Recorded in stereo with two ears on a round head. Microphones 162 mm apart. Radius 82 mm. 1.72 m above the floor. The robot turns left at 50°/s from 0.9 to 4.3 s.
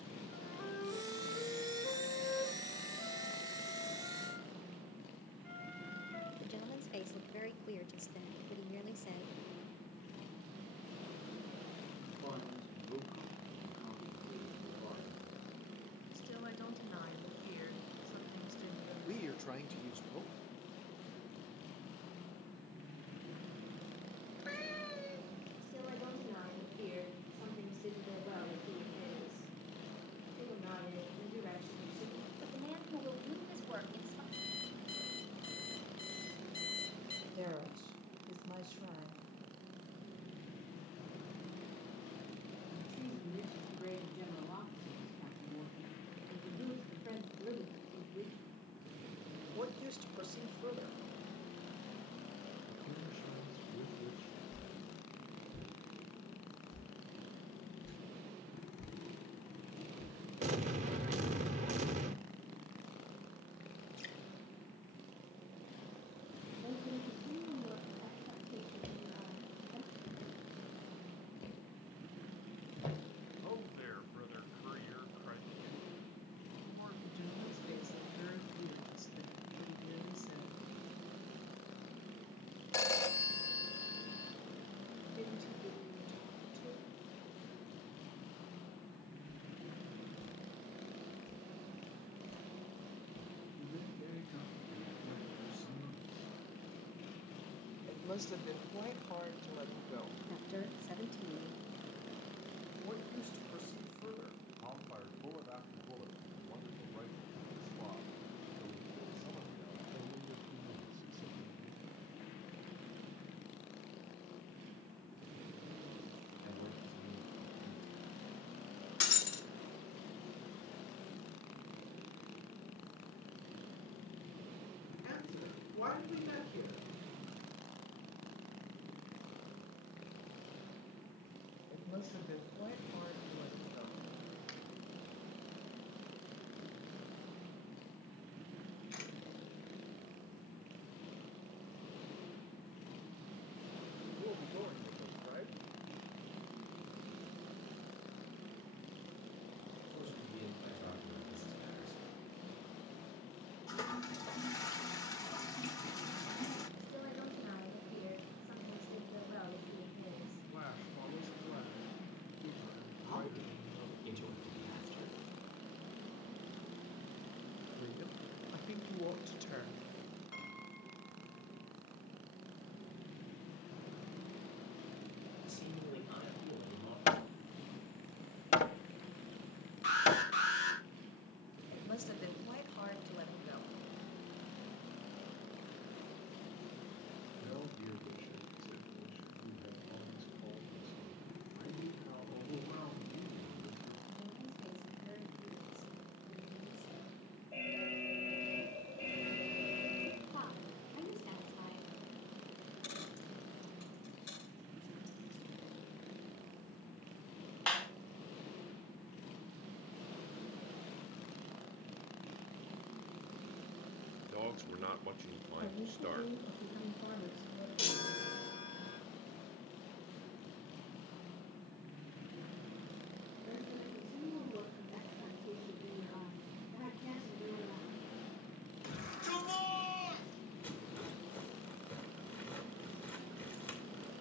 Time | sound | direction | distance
0.3 | a flute | 175° left | 5 m
6.4 | a woman speaking | 45° left (ahead or behind) | 0.9 m
12.0 | a man speaking | 25° left (ahead or behind) | 4.5 m
16.1 | a woman speaking | 75° left (ahead or behind) | 1.7 m
19.1 | a man speaking | 5° left (ahead or behind) | 0.6 m
24.1 | a cat meowing | 5° left (ahead or behind) | 1.1 m
25.6 | a woman speaking | 5° left (ahead or behind) | 3.5 m
32.4 | a woman speaking | 10° right (ahead or behind) | 1.6 m
34.3 | an alarm clock | 30° left (ahead or behind) | 3 m
37.3 | a woman speaking | 25° right (ahead or behind) | 1.3 m
42.7 | a woman speaking | 20° left (ahead or behind) | 3.5 m
49.5 | a woman speaking | 25° right (ahead or behind) | 1.2 m
52.7 | a man speaking | 80° left | 0.9 m
54.5 | a whoosh | 60° left (ahead or behind) | 8 m
60.4 | an explosion | 40° right (ahead or behind) | 0.7 m
64.0 | dripping | 65° left (ahead or behind) | 2 m
66.6 | a woman speaking | 20° right (ahead or behind) | 3 m
68.8 | footsteps | 10° right (ahead or behind) | 2.0 m
73.4 | a man speaking | 80° left | 1.1 m
77.0 | a woman speaking | 90° left | 3.5 m
82.7 | a phone ringing | 15° left (ahead or behind) | 0.7 m
85.2 | a woman speaking | 5° right (ahead or behind) | 4 m
89.3 | a whoosh | 65° left (ahead or behind) | 1.6 m
93.6 | a man speaking | 30° left (ahead or behind) | 3.5 m
97.8 | a woman speaking | 20° left (ahead or behind) | 1.3 m
100.3 | a woman speaking | 5° left (ahead or behind) | 0.7 m
102.8 | a woman speaking | 10° left (ahead or behind) | 2.5 m
104.6 | a man speaking | centre (ahead or behind) | 1.4 m
109.9 | a man speaking | 40° right (ahead or behind) | 0.9 m
116.4 | a man speaking | 70° left (ahead or behind) | 3.5 m
119.0 | breaking glass | 60° left (ahead or behind) | 2 m
125.0 | a woman speaking | 80° left | 6 m
131.7 | a woman speaking | 50° left (ahead or behind) | 1.3 m
134.5 | a finger snap | 5° left (ahead or behind) | 3.5 m
138.9 | a camera shutter | 55° left (ahead or behind) | 3 m
144.1 | a man speaking | 40° right (ahead or behind) | 1.0 m
149.9 | a man speaking | 40° left (ahead or behind) | 8.5 m
153.7 | a toilet flushing | 20° left (ahead or behind) | 0.8 m
156.8 | a woman speaking | 80° left | 2.5 m
160.5 | a man speaking | 85° left | 1.2 m
163.1 | a woman speaking | 25° left (ahead or behind) | 4.5 m
167.8 | a woman speaking | 70° left (ahead or behind) | 1.6 m
170.3 | a piano | 50° left (ahead or behind) | 2.5 m
175.4 | a man speaking | 70° left (ahead or behind) | 6 m
177.1 | hammering | 40° left (ahead or behind) | 0.9 m
179.8 | an alarm | 70° left (ahead or behind) | 4 m
181.7 | a woman speaking | 75° left (ahead or behind) | 1.9 m
187.4 | a man speaking | 45° left (ahead or behind) | 3.5 m
194.0 | a woman speaking | 5° right (ahead or behind) | 7.5 m
197.5 | an alarm | 20° left (ahead or behind) | 2 m
200.3 | a woman speaking | 30° left (ahead or behind) | 6.5 m
202.6 | a dropped coin | 70° left (ahead or behind) | 7.5 m
207.7 | a clap | 5° left (ahead or behind) | 2.5 m
214.2 | a man speaking | 50° right (ahead or behind) | 0.6 m
215.6 | a woman speaking | 55° left (ahead or behind) | 1.5 m
217.8 | a chime | 30° left (ahead or behind) | 0.7 m
223.4 | a woman speaking | 20° left (ahead or behind) | 4.5 m
228.8 | a shout | 45° left (ahead or behind) | 3.5 m
230.6 | a rattle | 10° left (ahead or behind) | 3 m